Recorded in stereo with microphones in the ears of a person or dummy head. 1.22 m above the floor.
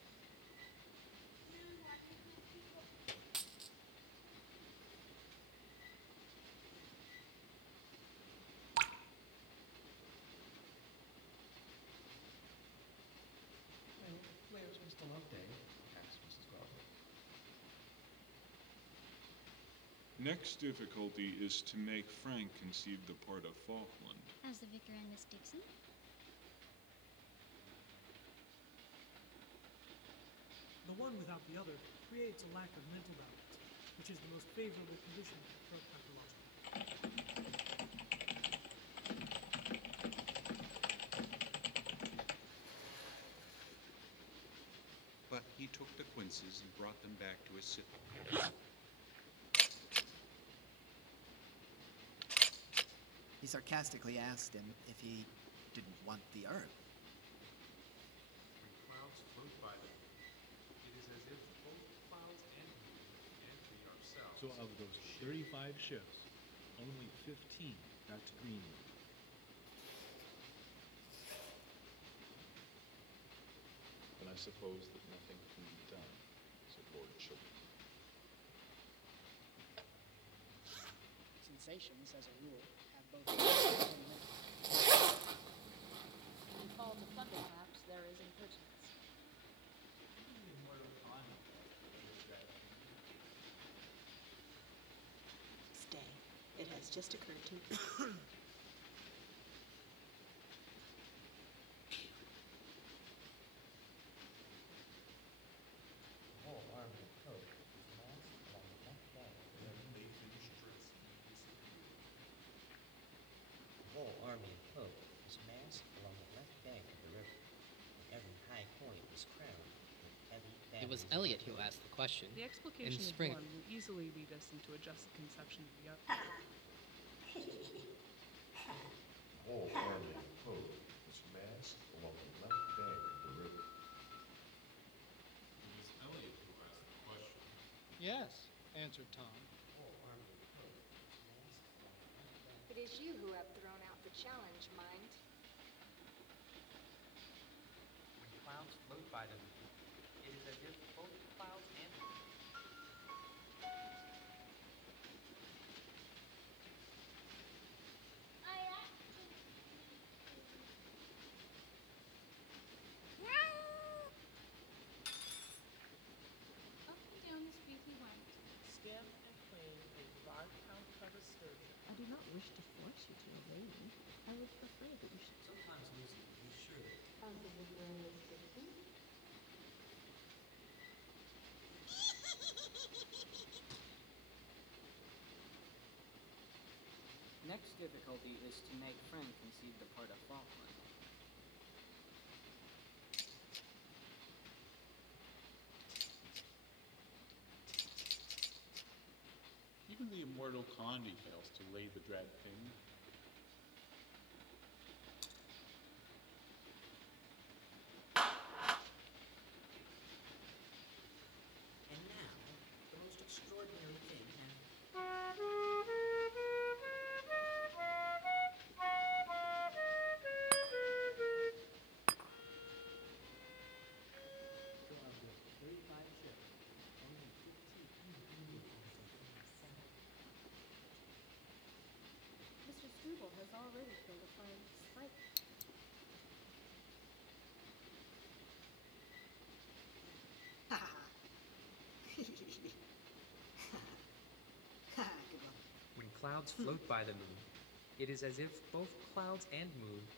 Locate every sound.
1.4 s a child speaking: 70° left (ahead or behind), 2.5 m; by 3.2 s 40° left (ahead or behind), 3 m
3.3 s a dropped coin: centre (ahead or behind), 0.5 m
8.8 s dripping: 40° right (ahead or behind), 1.1 m
14.0 s a man speaking: 40° left (ahead or behind), 6 m
20.2 s a man speaking: 55° right (ahead or behind), 1.2 m
24.4 s a woman speaking: 45° left (ahead or behind), 1.1 m
30.8 s a man speaking: 60° left (ahead or behind), 2 m
36.6 s typing on a keyboard: 35° left (ahead or behind), 0.6 m
42.5 s a sliding door: 75° left (ahead or behind), 10 m
45.3 s a man speaking: 55° left (ahead or behind), 1.6 m
47.9 s a zipper: 10° right (ahead or behind), 0.6 m
49.5 s a camera shutter: 5° left (ahead or behind), 0.7 m
53.4 s a man speaking: 85° right, 0.9 m
58.6 s a man speaking: 70° left (ahead or behind), 6 m
64.4 s a man speaking: 10° left (ahead or behind), 1.6 m
69.7 s a zipper: 85° left, 6.5 m
74.2 s a man speaking: centre (ahead or behind), 4.5 m
79.8 s a zipper: 10° right (ahead or behind), 3.5 m
81.4 s a man speaking: 35° right (ahead or behind), 1.8 m
83.3 s a zipper: 20° right (ahead or behind), 1.1 m
86.5 s a woman speaking: 25° right (ahead or behind), 1.2 m
90.2 s a man speaking: 50° left (ahead or behind), 5.5 m
95.7 s a woman speaking: 25° right (ahead or behind), 3.5 m
97.7 s a cough: 55° right (ahead or behind), 0.6 m
101.9 s whispering: 35° left (ahead or behind), 0.8 m
106.3 s a man speaking: 15° left (ahead or behind), 8.5 m
109.6 s a man speaking: 75° left (ahead or behind), 7 m
113.8 s a man speaking: 35° right (ahead or behind), 3 m
120.8 s a man speaking: 35° right (ahead or behind), 0.8 m
122.3 s a woman speaking: 5° right (ahead or behind), 1.0 m
126.1 s laughter: 15° left (ahead or behind), 4.5 m
129.3 s a man speaking: 45° left (ahead or behind), 5 m
132.5 s a piano: 50° left (ahead or behind), 3.5 m
135.6 s a man speaking: 85° left, 8 m
138.0 s a man speaking: 30° left (ahead or behind), 1.1 m
139.6 s a man speaking: 60° left (ahead or behind), 7 m
142.7 s a woman speaking: 25° right (ahead or behind), 3.5 m
148.2 s a man speaking: 10° left (ahead or behind), 3.5 m
152.0 s a piano: 10° right (ahead or behind), 3 m
158.4 s a child speaking: 25° right (ahead or behind), 2.5 m
163.2 s a cat meowing: 45° left (ahead or behind), 0.5 m
165.1 s cutlery clinking: 85° left, 4.5 m
166.9 s a woman speaking: 75° left (ahead or behind), 3 m
168.6 s a woman speaking: 20° left (ahead or behind), 5 m
171.9 s a woman speaking: 80° left, 1.1 m
175.4 s a man speaking: 80° left, 9 m
177.2 s a woman speaking: 25° left (ahead or behind), 5 m
181.9 s laughter: 70° left (ahead or behind), 1.7 m
183.7 s a gunshot: 70° left (ahead or behind), 6 m
187.4 s a man speaking: 20° left (ahead or behind), 1.8 m
193.1 s a camera shutter: 45° left (ahead or behind), 4.5 m
199.9 s a man speaking: 30° left (ahead or behind), 2.5 m
205.2 s chewing: 75° left (ahead or behind), 6.5 m
208.2 s a clap: 5° right (ahead or behind), 1.0 m
211.9 s a man speaking: 65° left (ahead or behind), 3.5 m
214.9 s a flute: 10° left (ahead or behind), 0.9 m
220.5 s a chime: 35° right (ahead or behind), 1.2 m
222.2 s a violin: 65° left (ahead or behind), 3 m
224.8 s a man speaking: 70° left (ahead or behind), 2.5 m
228.0 s a woman speaking: 45° left (ahead or behind), 4.5 m
232.7 s a woman speaking: 15° left (ahead or behind), 2.5 m
235.4 s scissors: 25° left (ahead or behind), 0.8 m
240.7 s laughter: 85° left, 1.7 m
246.0 s a man speaking: 55° left (ahead or behind), 1.5 m